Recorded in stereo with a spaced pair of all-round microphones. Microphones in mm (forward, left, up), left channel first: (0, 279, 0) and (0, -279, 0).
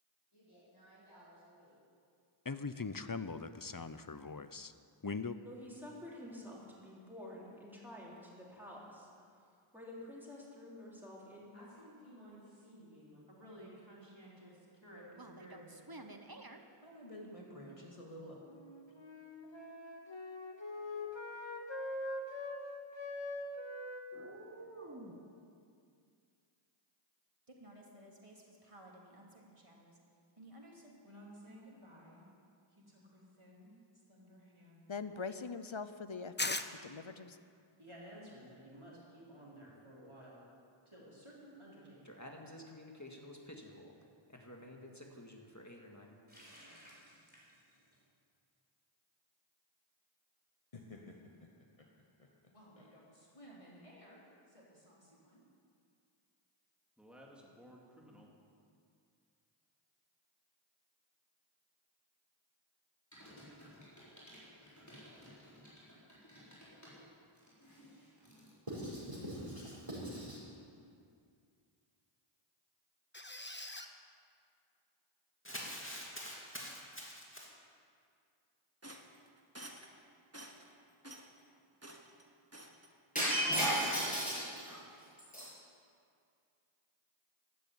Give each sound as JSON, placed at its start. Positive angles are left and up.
{"t": 0.3, "sound": "a woman speaking", "side_deg": 45, "distance_m": 7.0}
{"t": 2.5, "sound": "a man speaking", "side_deg": 40, "distance_m": 0.6}
{"t": 5.5, "sound": "a woman speaking", "side_deg": -5, "distance_m": 3.5}
{"t": 11.5, "sound": "a woman speaking", "side_deg": 80, "distance_m": 5.5}
{"t": 13.3, "sound": "a woman speaking", "side_deg": -50, "distance_m": 3.5}
{"t": 15.2, "sound": "a woman speaking", "side_deg": -40, "distance_m": 1.1}
{"t": 16.8, "sound": "a woman speaking", "side_deg": 80, "distance_m": 2.5}
{"t": 18.5, "sound": "a flute", "side_deg": 50, "distance_m": 1.3}
{"t": 24.1, "sound": "a cat meowing", "side_deg": -25, "distance_m": 2.5}
{"t": 27.5, "sound": "a woman speaking", "side_deg": -70, "distance_m": 2.5}
{"t": 31.0, "sound": "a woman speaking", "side_deg": -60, "distance_m": 3.5}
{"t": 34.9, "sound": "a woman speaking", "side_deg": 55, "distance_m": 0.8}
{"t": 36.4, "sound": "tearing paper", "side_deg": 20, "distance_m": 0.5}
{"t": 37.8, "sound": "a woman speaking", "side_deg": -60, "distance_m": 5.0}
{"t": 42.0, "sound": "a man speaking", "side_deg": 30, "distance_m": 1.8}
{"t": 46.3, "sound": "a running tap", "side_deg": -15, "distance_m": 4.0}
{"t": 50.7, "sound": "laughter", "side_deg": 85, "distance_m": 1.3}
{"t": 52.5, "sound": "a woman speaking", "side_deg": 75, "distance_m": 4.0}
{"t": 57.0, "sound": "a man speaking", "side_deg": 0, "distance_m": 2.5}
{"t": 63.1, "sound": "typing on a keyboard", "side_deg": 30, "distance_m": 4.5}
{"t": 68.7, "sound": "writing", "side_deg": -65, "distance_m": 5.0}
{"t": 73.1, "sound": "a squeak", "side_deg": 20, "distance_m": 0.9}
{"t": 75.5, "sound": "crumpling", "side_deg": 20, "distance_m": 2.5}
{"t": 78.8, "sound": "a rattle", "side_deg": -25, "distance_m": 1.3}
{"t": 83.2, "sound": "breaking glass", "side_deg": 15, "distance_m": 8.5}